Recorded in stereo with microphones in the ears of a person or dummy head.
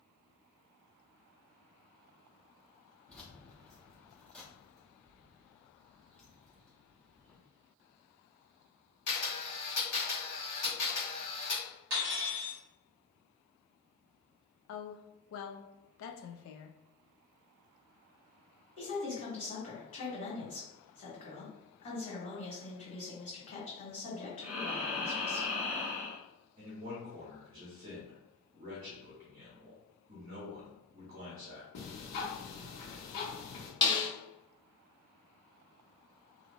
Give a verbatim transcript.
Oh, well, that's unfair. He said he's come to supper, tripe and onions, said the girl, unceremoniously introducing Mister Ketch and the subject to her mistress. And in one corner is a thin, wretched-looking animal whom no one would glance at.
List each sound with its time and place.
3.1 s keys jangling: 5° left (ahead or behind), 0.9 m
9.1 s a camera shutter: 55° left (ahead or behind), 1.9 m
11.9 s cutlery clinking: 40° right (ahead or behind), 1.1 m
14.7 s a woman speaking: 70° left (ahead or behind), 0.6 m
18.8 s a woman speaking: 45° left (ahead or behind), 1.9 m
24.4 s breathing: 10° right (ahead or behind), 1.3 m
26.6 s a man speaking: 35° right (ahead or behind), 1.1 m
31.8 s ticking: 60° left (ahead or behind), 1.6 m
33.8 s a snare drum: 20° left (ahead or behind), 0.8 m